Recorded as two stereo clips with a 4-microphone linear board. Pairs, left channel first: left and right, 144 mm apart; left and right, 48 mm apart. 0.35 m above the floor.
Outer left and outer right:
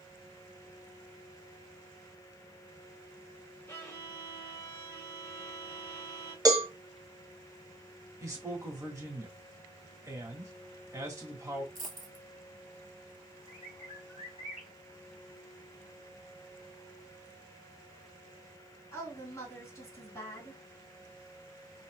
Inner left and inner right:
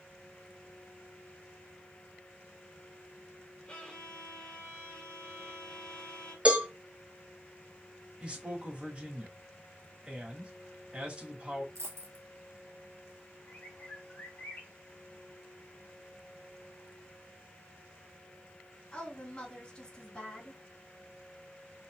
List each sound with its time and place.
3.7 s a violin: 25° left (ahead or behind), 3 m
6.5 s a cowbell: 25° right (ahead or behind), 1.5 m
8.2 s a man speaking: 20° right (ahead or behind), 1.5 m
11.8 s a dropped coin: 80° right, 1.2 m
13.5 s a bird: 40° left (ahead or behind), 3 m
18.9 s a woman speaking: 25° left (ahead or behind), 3.5 m